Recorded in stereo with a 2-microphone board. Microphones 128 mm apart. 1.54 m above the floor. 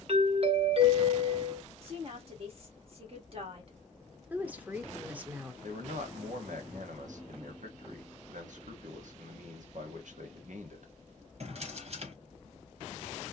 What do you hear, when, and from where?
0.1 s a doorbell: 50° right (ahead or behind), 0.7 m
1.8 s a woman speaking: 45° right (ahead or behind), 1.6 m
4.3 s a woman speaking: 15° right (ahead or behind), 1.0 m
5.6 s a man speaking: 75° right (ahead or behind), 1.0 m
11.4 s a drawer: 55° right (ahead or behind), 1.1 m